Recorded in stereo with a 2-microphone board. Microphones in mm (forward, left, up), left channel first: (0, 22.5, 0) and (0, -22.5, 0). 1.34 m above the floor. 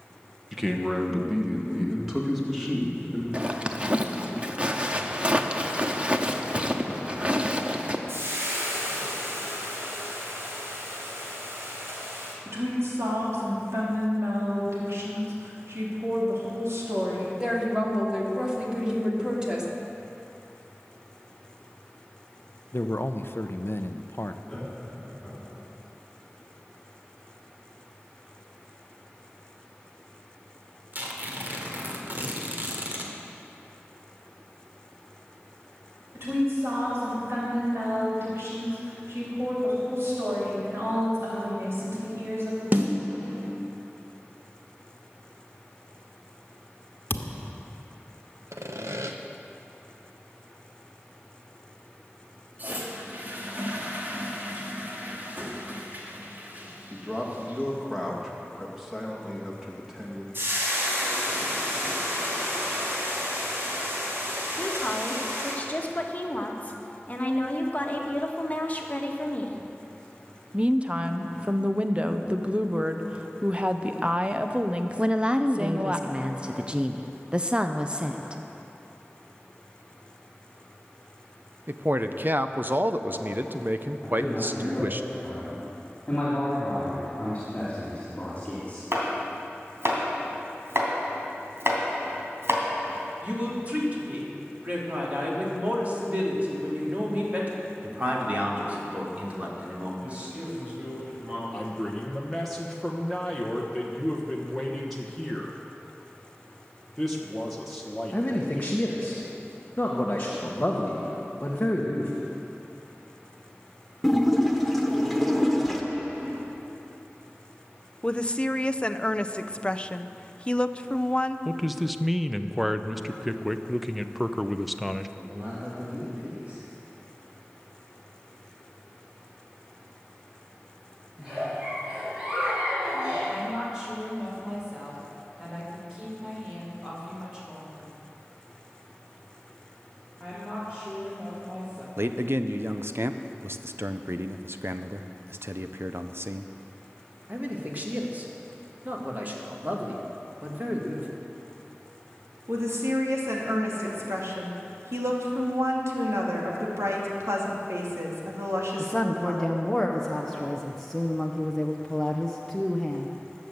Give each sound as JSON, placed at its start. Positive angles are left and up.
{"t": 0.5, "sound": "a man speaking", "side_deg": -10, "distance_m": 1.4}
{"t": 3.3, "sound": "a zipper", "side_deg": -30, "distance_m": 0.8}
{"t": 8.1, "sound": "frying", "side_deg": -60, "distance_m": 3.0}
{"t": 12.4, "sound": "a woman speaking", "side_deg": -75, "distance_m": 3.5}
{"t": 17.4, "sound": "a woman speaking", "side_deg": -15, "distance_m": 3.0}
{"t": 22.7, "sound": "a man speaking", "side_deg": 60, "distance_m": 0.7}
{"t": 24.5, "sound": "laughter", "side_deg": 15, "distance_m": 3.5}
{"t": 30.9, "sound": "tearing paper", "side_deg": -45, "distance_m": 1.9}
{"t": 36.1, "sound": "a woman speaking", "side_deg": -60, "distance_m": 6.0}
{"t": 42.7, "sound": "a snare drum", "side_deg": -45, "distance_m": 1.6}
{"t": 47.1, "sound": "a thud", "side_deg": 45, "distance_m": 1.2}
{"t": 48.5, "sound": "sawing", "side_deg": -80, "distance_m": 0.9}
{"t": 52.6, "sound": "a toilet flushing", "side_deg": -45, "distance_m": 2.0}
{"t": 56.9, "sound": "a man speaking", "side_deg": -10, "distance_m": 2.5}
{"t": 60.3, "sound": "frying", "side_deg": -50, "distance_m": 4.0}
{"t": 64.5, "sound": "a woman speaking", "side_deg": 35, "distance_m": 1.7}
{"t": 70.5, "sound": "a woman speaking", "side_deg": -25, "distance_m": 0.8}
{"t": 75.0, "sound": "a woman speaking", "side_deg": -25, "distance_m": 0.6}
{"t": 81.7, "sound": "a man speaking", "side_deg": -45, "distance_m": 0.5}
{"t": 84.0, "sound": "a man speaking", "side_deg": 30, "distance_m": 3.5}
{"t": 88.9, "sound": "chopping", "side_deg": -65, "distance_m": 3.0}
{"t": 93.2, "sound": "a woman speaking", "side_deg": -30, "distance_m": 3.0}
{"t": 97.8, "sound": "a man speaking", "side_deg": -30, "distance_m": 3.0}
{"t": 100.0, "sound": "a man speaking", "side_deg": -25, "distance_m": 6.0}
{"t": 101.5, "sound": "a man speaking", "side_deg": 0, "distance_m": 1.2}
{"t": 108.1, "sound": "a man speaking", "side_deg": 35, "distance_m": 1.2}
{"t": 114.0, "sound": "a splash", "side_deg": 5, "distance_m": 1.2}
{"t": 118.0, "sound": "a woman speaking", "side_deg": 25, "distance_m": 0.6}
{"t": 121.5, "sound": "a man speaking", "side_deg": 0, "distance_m": 0.6}
{"t": 125.2, "sound": "a man speaking", "side_deg": -35, "distance_m": 2.0}
{"t": 131.2, "sound": "a giggle", "side_deg": -15, "distance_m": 6.5}
{"t": 133.3, "sound": "a woman speaking", "side_deg": -10, "distance_m": 4.5}
{"t": 140.2, "sound": "a woman speaking", "side_deg": -20, "distance_m": 3.0}
{"t": 142.0, "sound": "a man speaking", "side_deg": -55, "distance_m": 0.6}
{"t": 147.3, "sound": "a man speaking", "side_deg": -40, "distance_m": 1.8}
{"t": 152.5, "sound": "a woman speaking", "side_deg": -85, "distance_m": 2.5}
{"t": 158.8, "sound": "a woman speaking", "side_deg": 10, "distance_m": 0.7}